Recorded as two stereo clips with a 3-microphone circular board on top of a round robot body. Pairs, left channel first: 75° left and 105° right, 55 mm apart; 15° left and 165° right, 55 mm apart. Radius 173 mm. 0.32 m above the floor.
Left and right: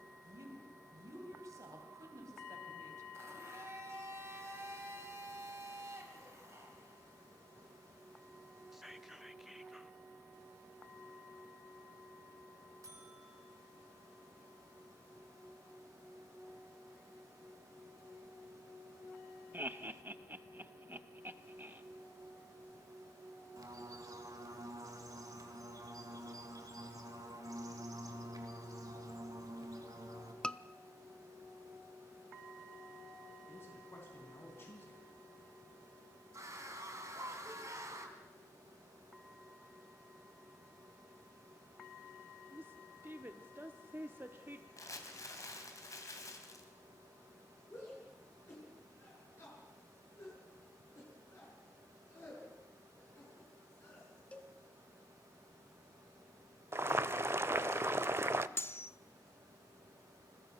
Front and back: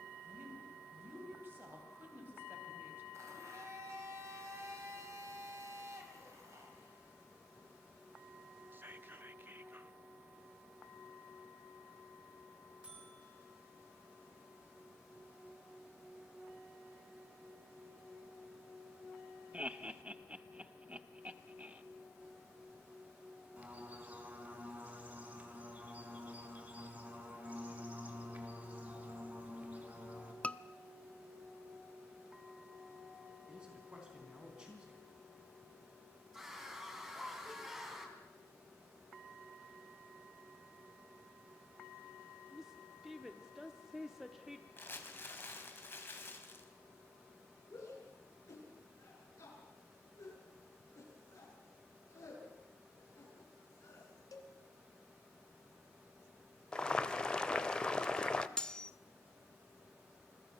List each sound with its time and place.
0.2 s a woman speaking: 115° right, 3.5 m
3.1 s a blender: 140° right, 3 m
8.7 s whispering: 170° left, 1.0 m
12.8 s a buzzer: 100° right, 3.5 m
19.5 s laughter: 115° right, 0.9 m
23.6 s a bird: 100° right, 2 m
30.4 s a scream: 25° left, 0.8 m
33.5 s a man speaking: 120° left, 3.5 m
36.3 s a scream: 80° right, 3.5 m
42.5 s a woman speaking: 85° right, 1.2 m
44.8 s crumpling: 65° left, 3 m
47.7 s a shout: 35° left, 8.5 m
54.3 s a cowbell: 5° left, 1.7 m
56.7 s boiling: 60° right, 0.6 m
58.6 s cutlery clinking: 85° left, 0.7 m